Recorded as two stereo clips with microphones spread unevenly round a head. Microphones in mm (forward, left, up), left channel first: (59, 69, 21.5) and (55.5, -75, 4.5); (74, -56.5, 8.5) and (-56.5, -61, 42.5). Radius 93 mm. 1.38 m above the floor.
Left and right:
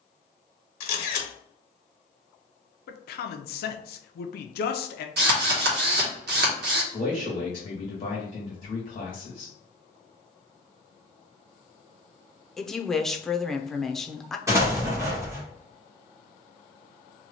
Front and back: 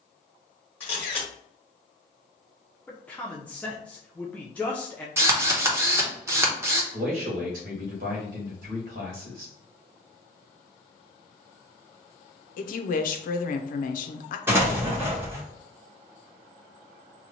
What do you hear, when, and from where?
0.8 s a camera shutter: 90° left, 1.1 m
2.9 s a man speaking: 80° left, 0.6 m
5.2 s a drill: 115° right, 1.0 m
6.9 s a man speaking: 145° left, 1.2 m
12.6 s a woman speaking: straight ahead, 0.6 m
14.5 s an explosion: 160° right, 0.9 m